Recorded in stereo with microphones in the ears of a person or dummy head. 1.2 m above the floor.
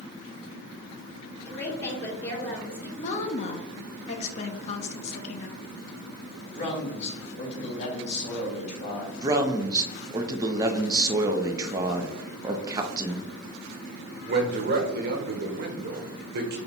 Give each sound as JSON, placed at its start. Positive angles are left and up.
{"t": 1.5, "sound": "a woman speaking", "side_deg": 15, "distance_m": 1.4}
{"t": 3.0, "sound": "a woman speaking", "side_deg": 35, "distance_m": 0.7}
{"t": 6.5, "sound": "a man speaking", "side_deg": 40, "distance_m": 2.0}
{"t": 9.2, "sound": "a man speaking", "side_deg": -20, "distance_m": 0.6}
{"t": 14.3, "sound": "a man speaking", "side_deg": -50, "distance_m": 1.1}